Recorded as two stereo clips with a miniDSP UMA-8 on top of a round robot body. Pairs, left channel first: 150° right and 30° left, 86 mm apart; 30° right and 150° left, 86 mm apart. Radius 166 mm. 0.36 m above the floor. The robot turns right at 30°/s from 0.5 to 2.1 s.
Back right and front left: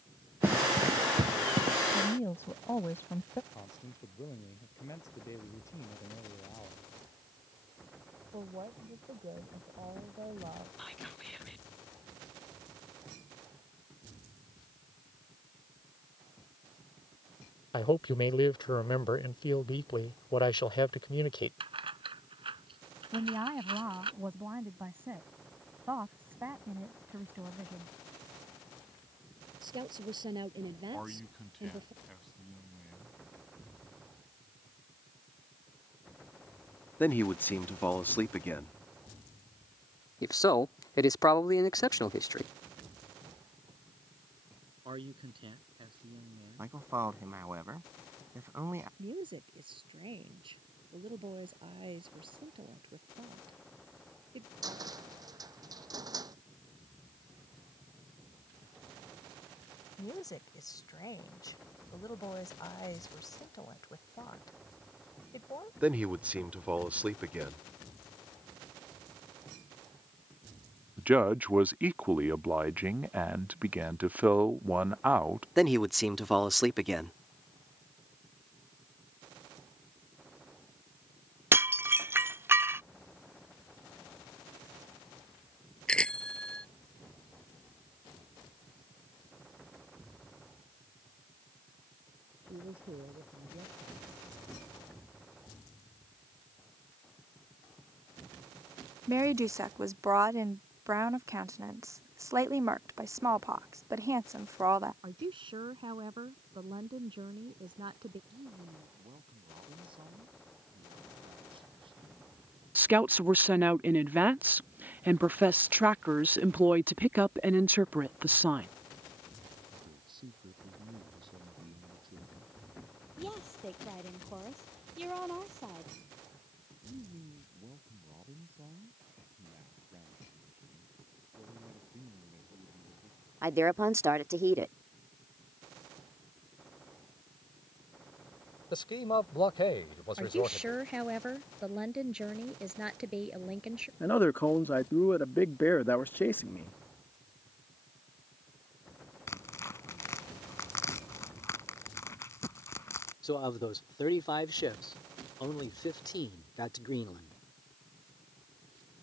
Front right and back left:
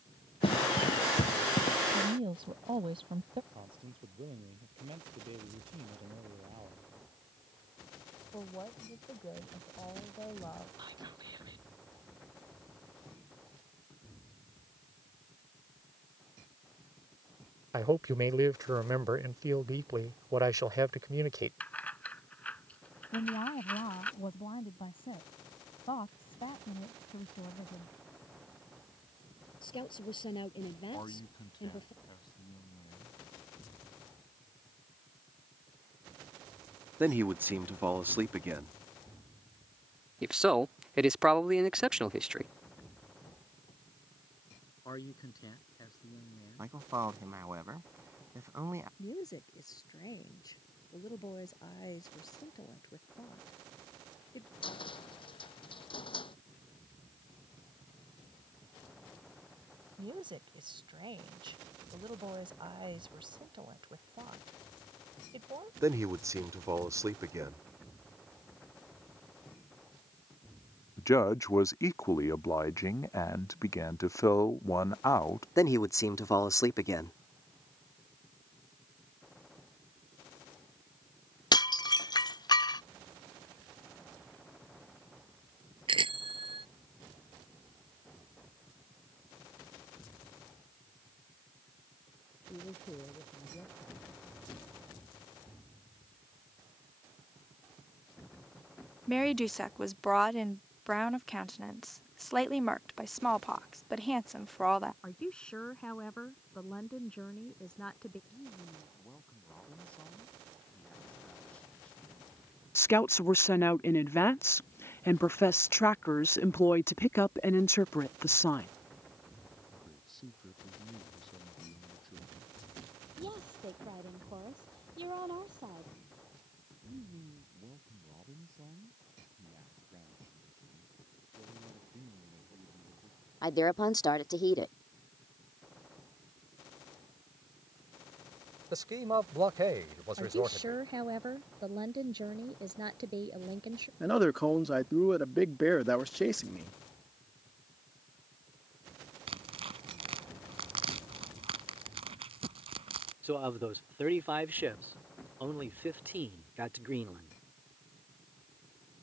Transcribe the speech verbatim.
Their meals were always from fresh. Constance would willingly have commenced the daily routine at an earlier hour. For what was the good of all their love? I can hear it. I hope you may live to remember and feel deeply what I shall have to communicate. When the eye of Ra was blinded by Set, Thoth spat in it to restore vision. Scouts were sent out in advance. Are you content, hefty young man? Then he would seem to fall asleep again. If so, it is probably an exceptional history. Are you content, hefty young man? Michael followed him, however. If only... Music is strange. The little boy's eyes were scintillant with thought. It... Music is strange. The little boy's eyes were scintillant with thought. It bore... Then he would seem to fall asleep again. The judge was equally obliging and began to fill one out. Then he would seem to fall asleep again. Mary Dusak was broad and brown of countenance, slightly marked by smallpox, but handsome for all that. Are you sure, however, the London journey is not to be... Welcome, Robin. Scouts were sent out in advance, and professed trackers employed to pick up and interpret the sign. Yes, they cried in chorus. You're on our side. You mean Welcome Robin song? He asked roundly. Well, he had a feeling that he would be the first. I thereupon started to heat it. The scheme of blockade was Are resorted to. Are you sure, however, the London journey is not to be a Lincolnshire? And other cones I threw at a big bear that was chasing me. So of those thirty-five ships, only fifteen got to Greenland.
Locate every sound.
0.4 s running footsteps: 40° right; by 1.8 s 5° left
1.9 s a woman speaking: 145° left; by 3.4 s 150° left
3.5 s a man speaking: 155° left
8.3 s a woman speaking: 30° left
10.8 s whispering: 120° left
17.7 s a man speaking: 170° right
21.6 s keys jangling: 45° left
23.1 s a woman speaking: 35° right
29.6 s a woman speaking: 5° right
30.9 s a man speaking: 60° right
37.0 s a man speaking: straight behind
40.2 s a man speaking: 135° right
43.3 s a squeak: 10° right
44.9 s a man speaking: 10° left
46.6 s a man speaking: 90° left
49.0 s a woman speaking: 15° left
54.6 s a cupboard door: 15° right
60.0 s a woman speaking: 165° left
65.8 s a man speaking: 100° left
71.0 s a man speaking: 30° right
75.6 s a man speaking: 60° right
81.5 s dishes clattering: 25° right
85.9 s a bicycle bell: 130° left
92.4 s a man speaking: 40° left
99.1 s a woman speaking: 55° left
105.0 s a woman speaking: 50° left
108.3 s a man speaking: 45° left
112.8 s a woman speaking: 15° right
119.7 s a man speaking: 55° left
123.2 s a woman speaking: 115° left
126.8 s a man speaking: 95° left
133.4 s a woman speaking: 20° right
138.7 s a man speaking: 170° right
140.2 s a woman speaking: 110° left
144.0 s a man speaking: 125° right
149.3 s tearing paper: 150° left
153.2 s a man speaking: 150° right